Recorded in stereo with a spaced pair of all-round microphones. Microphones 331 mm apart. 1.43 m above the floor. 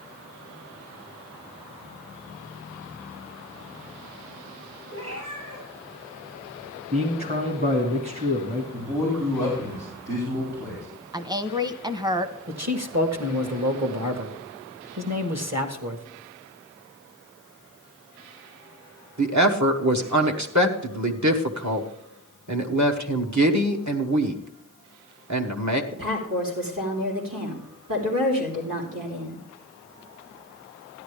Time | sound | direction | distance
4.9 | a cat meowing | 50° right (ahead or behind) | 6.5 m
6.9 | a man speaking | 40° right (ahead or behind) | 1.9 m
8.7 | a man speaking | 75° right (ahead or behind) | 6.5 m
11.1 | a woman speaking | 15° right (ahead or behind) | 0.8 m
12.5 | a man speaking | 55° right (ahead or behind) | 1.6 m
19.2 | a woman speaking | 60° right (ahead or behind) | 1.3 m
25.9 | a woman speaking | 90° right | 4 m